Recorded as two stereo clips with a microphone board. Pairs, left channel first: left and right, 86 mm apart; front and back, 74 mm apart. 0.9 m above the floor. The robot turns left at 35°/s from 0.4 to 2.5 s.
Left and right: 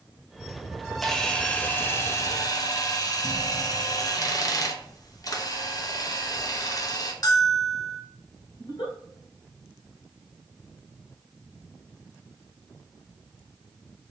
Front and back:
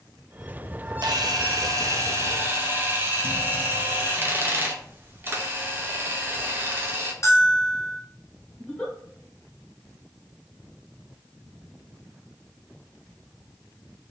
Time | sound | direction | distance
1.0 | a camera shutter | straight behind | 0.8 m
7.2 | a bell | 45° left | 0.6 m
8.6 | a giggle | 80° left | 1.6 m